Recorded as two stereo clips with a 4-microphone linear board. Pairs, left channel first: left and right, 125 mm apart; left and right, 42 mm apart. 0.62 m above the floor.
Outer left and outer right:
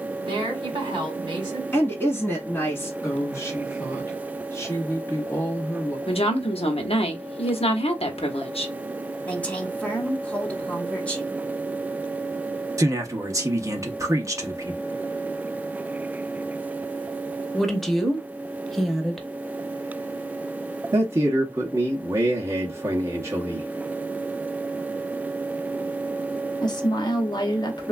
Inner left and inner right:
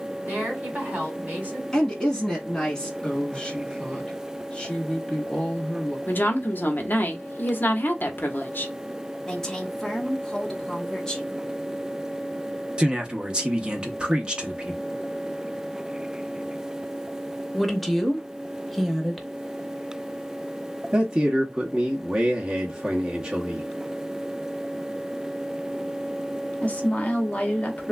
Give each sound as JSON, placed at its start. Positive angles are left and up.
{"t": 0.2, "sound": "a woman speaking", "side_deg": -40, "distance_m": 2.5}
{"t": 1.7, "sound": "a woman speaking", "side_deg": 15, "distance_m": 1.1}
{"t": 3.0, "sound": "a woman speaking", "side_deg": 20, "distance_m": 1.2}
{"t": 6.1, "sound": "a woman speaking", "side_deg": 50, "distance_m": 0.9}
{"t": 9.2, "sound": "a woman speaking", "side_deg": 10, "distance_m": 1.2}
{"t": 12.8, "sound": "a man speaking", "side_deg": -25, "distance_m": 0.8}
{"t": 17.5, "sound": "a woman speaking", "side_deg": 0, "distance_m": 0.8}
{"t": 20.9, "sound": "a man speaking", "side_deg": -25, "distance_m": 0.7}
{"t": 26.6, "sound": "a woman speaking", "side_deg": 35, "distance_m": 0.9}